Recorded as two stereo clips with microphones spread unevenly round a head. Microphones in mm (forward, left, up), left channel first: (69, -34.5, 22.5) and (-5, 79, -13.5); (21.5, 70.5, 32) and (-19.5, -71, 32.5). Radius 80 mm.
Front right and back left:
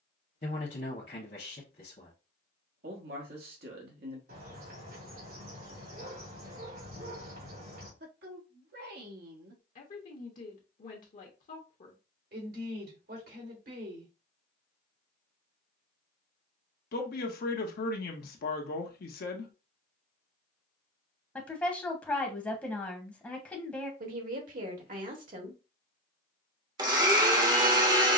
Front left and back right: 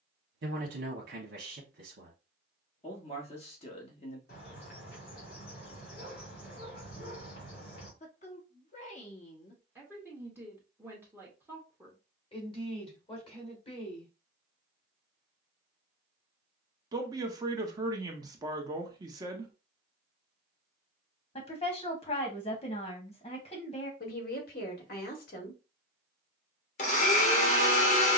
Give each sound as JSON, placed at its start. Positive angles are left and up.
{"t": 0.4, "sound": "a man speaking", "azimuth_deg": -105, "distance_m": 1.0}
{"t": 2.8, "sound": "a man speaking", "azimuth_deg": 125, "distance_m": 1.1}
{"t": 4.3, "sound": "a bird", "azimuth_deg": 110, "distance_m": 2.5}
{"t": 8.0, "sound": "a woman speaking", "azimuth_deg": 120, "distance_m": 1.3}
{"t": 9.8, "sound": "a woman speaking", "azimuth_deg": -30, "distance_m": 1.0}
{"t": 12.3, "sound": "a woman speaking", "azimuth_deg": 130, "distance_m": 1.8}
{"t": 16.9, "sound": "a man speaking", "azimuth_deg": -40, "distance_m": 0.9}
{"t": 21.4, "sound": "a woman speaking", "azimuth_deg": 15, "distance_m": 0.9}
{"t": 24.0, "sound": "a woman speaking", "azimuth_deg": 100, "distance_m": 1.4}
{"t": 26.8, "sound": "a blender", "azimuth_deg": 60, "distance_m": 1.0}